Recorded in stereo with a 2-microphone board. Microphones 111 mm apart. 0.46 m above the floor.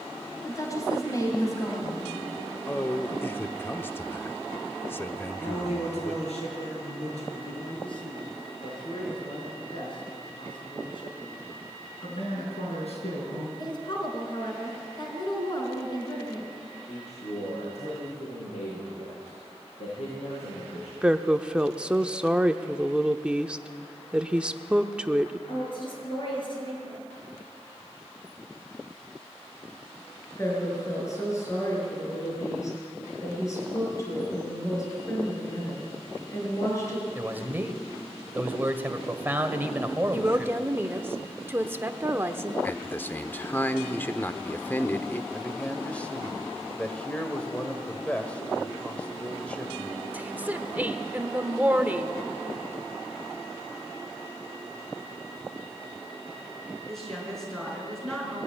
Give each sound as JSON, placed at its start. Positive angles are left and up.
{"t": 0.4, "sound": "a woman speaking", "side_deg": 30, "distance_m": 3.0}
{"t": 2.7, "sound": "a man speaking", "side_deg": 20, "distance_m": 0.7}
{"t": 5.4, "sound": "a man speaking", "side_deg": 75, "distance_m": 8.5}
{"t": 7.3, "sound": "a man speaking", "side_deg": 45, "distance_m": 6.0}
{"t": 12.0, "sound": "a man speaking", "side_deg": 65, "distance_m": 7.0}
{"t": 13.6, "sound": "a woman speaking", "side_deg": 40, "distance_m": 5.0}
{"t": 16.9, "sound": "a man speaking", "side_deg": 80, "distance_m": 9.0}
{"t": 21.0, "sound": "a woman speaking", "side_deg": -10, "distance_m": 0.7}
{"t": 25.5, "sound": "a woman speaking", "side_deg": 45, "distance_m": 7.0}
{"t": 30.4, "sound": "a woman speaking", "side_deg": 25, "distance_m": 6.0}
{"t": 37.1, "sound": "a man speaking", "side_deg": -15, "distance_m": 1.8}
{"t": 40.1, "sound": "a woman speaking", "side_deg": -20, "distance_m": 1.1}
{"t": 42.6, "sound": "a man speaking", "side_deg": 20, "distance_m": 0.8}
{"t": 45.3, "sound": "a man speaking", "side_deg": 10, "distance_m": 2.0}
{"t": 50.1, "sound": "a woman speaking", "side_deg": -15, "distance_m": 1.3}
{"t": 56.9, "sound": "a woman speaking", "side_deg": 5, "distance_m": 6.0}